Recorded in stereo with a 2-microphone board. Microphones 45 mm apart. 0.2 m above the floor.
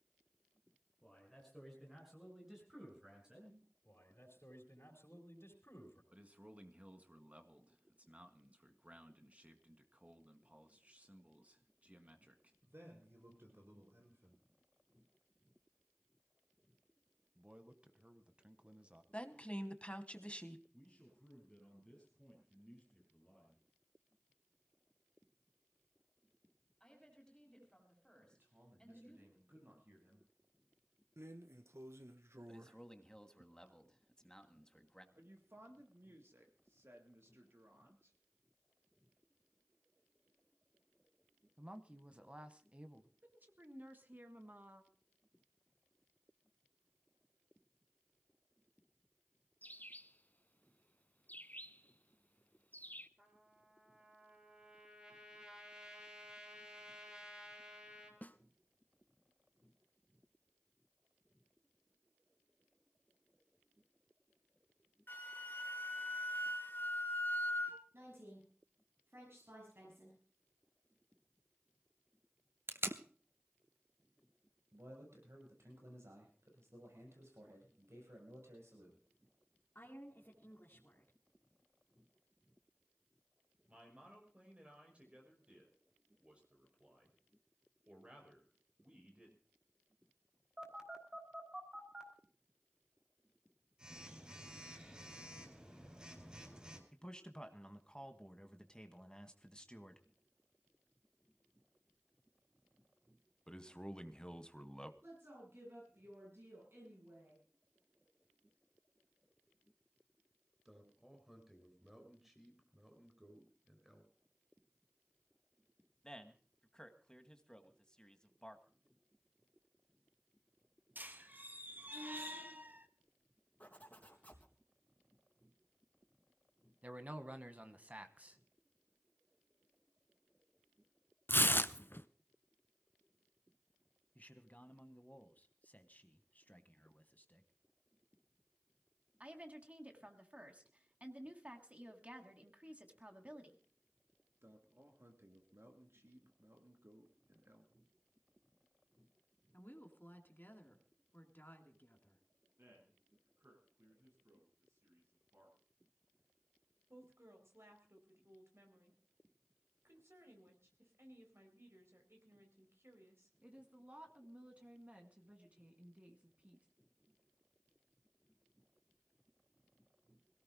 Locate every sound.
1.0 s a man speaking: 15° left (ahead or behind), 2.5 m; by 3.6 s 25° right (ahead or behind), 4.5 m
3.9 s a man speaking: 60° left (ahead or behind), 5 m
6.1 s a man speaking: 35° right (ahead or behind), 1.8 m
12.6 s a man speaking: 60° right (ahead or behind), 6 m
17.4 s a man speaking: 25° right (ahead or behind), 1.0 m
19.1 s a woman speaking: 25° left (ahead or behind), 1.1 m
20.7 s a man speaking: centre (ahead or behind), 5.5 m
26.8 s a woman speaking: 15° left (ahead or behind), 6 m
28.2 s a man speaking: 50° right (ahead or behind), 7.5 m
31.2 s a drawer: 75° right (ahead or behind), 1.0 m
32.5 s a man speaking: 15° left (ahead or behind), 1.5 m
35.1 s a woman speaking: 70° right (ahead or behind), 3 m
41.6 s a woman speaking: 25° right (ahead or behind), 1.1 m
43.2 s a woman speaking: 45° right (ahead or behind), 1.5 m
49.6 s a bird: 35° left (ahead or behind), 0.6 m
53.2 s a trumpet: 20° right (ahead or behind), 4 m
58.2 s a snare drum: 35° left (ahead or behind), 0.8 m
65.1 s a flute: 45° left (ahead or behind), 2.5 m
67.9 s a woman speaking: 65° right (ahead or behind), 6 m
72.7 s tape being pulled: 60° right (ahead or behind), 0.9 m
74.7 s a man speaking: 80° right, 7 m
79.8 s a woman speaking: 50° left (ahead or behind), 2.5 m
83.7 s a man speaking: 30° right (ahead or behind), 5.5 m
90.6 s a phone buzzing: 20° right (ahead or behind), 4.5 m
96.9 s a man speaking: 15° left (ahead or behind), 1.4 m
103.5 s a man speaking: 15° left (ahead or behind), 1.0 m
105.0 s a woman speaking: 65° right (ahead or behind), 8 m
110.7 s a man speaking: 5° right (ahead or behind), 4 m
116.0 s a man speaking: 15° left (ahead or behind), 1.3 m
121.0 s a squeak: 40° right (ahead or behind), 1.0 m
123.6 s a zipper: 35° left (ahead or behind), 3 m
126.8 s a man speaking: 35° right (ahead or behind), 1.2 m
131.3 s tearing paper: 50° left (ahead or behind), 0.5 m
134.2 s a man speaking: 35° left (ahead or behind), 1.2 m
139.2 s a woman speaking: 30° right (ahead or behind), 1.8 m
144.4 s a man speaking: 70° right (ahead or behind), 2.5 m
149.5 s a woman speaking: 45° left (ahead or behind), 2.5 m
152.6 s a man speaking: 70° right (ahead or behind), 8.5 m
156.9 s a woman speaking: 70° right (ahead or behind), 4.5 m
163.4 s a woman speaking: 30° right (ahead or behind), 1.9 m